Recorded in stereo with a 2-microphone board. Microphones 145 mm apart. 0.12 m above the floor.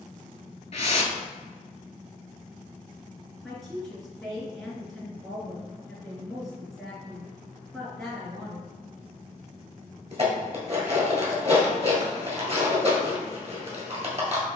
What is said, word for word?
My teachers, Faye and Lieutenant Baldwin, have been most exacting, but that I wanted.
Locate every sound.
0.7 s a whoosh: 50° left (ahead or behind), 0.6 m
3.4 s a woman speaking: centre (ahead or behind), 1.8 m
10.1 s dishes clattering: 45° right (ahead or behind), 1.4 m